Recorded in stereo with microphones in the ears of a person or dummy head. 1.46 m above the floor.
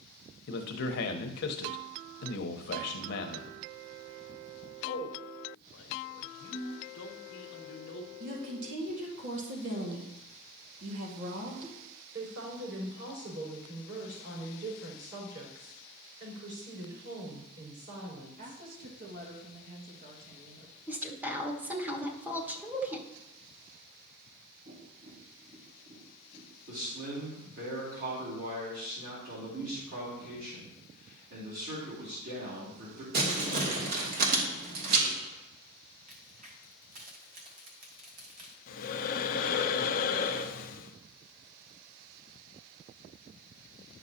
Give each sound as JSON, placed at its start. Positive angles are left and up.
{"t": 0.5, "sound": "a man speaking", "side_deg": 65, "distance_m": 0.9}
{"t": 4.8, "sound": "a man speaking", "side_deg": 75, "distance_m": 1.0}
{"t": 8.2, "sound": "a woman speaking", "side_deg": -65, "distance_m": 1.8}
{"t": 12.1, "sound": "a woman speaking", "side_deg": -65, "distance_m": 4.5}
{"t": 18.4, "sound": "a woman speaking", "side_deg": -55, "distance_m": 1.9}
{"t": 20.9, "sound": "a woman speaking", "side_deg": -10, "distance_m": 1.5}
{"t": 24.6, "sound": "tapping", "side_deg": -60, "distance_m": 4.5}
{"t": 26.7, "sound": "a man speaking", "side_deg": -60, "distance_m": 3.0}
{"t": 33.1, "sound": "crumpling", "side_deg": -60, "distance_m": 2.5}
{"t": 36.1, "sound": "a crack", "side_deg": -45, "distance_m": 1.3}
{"t": 38.7, "sound": "breathing", "side_deg": 50, "distance_m": 0.7}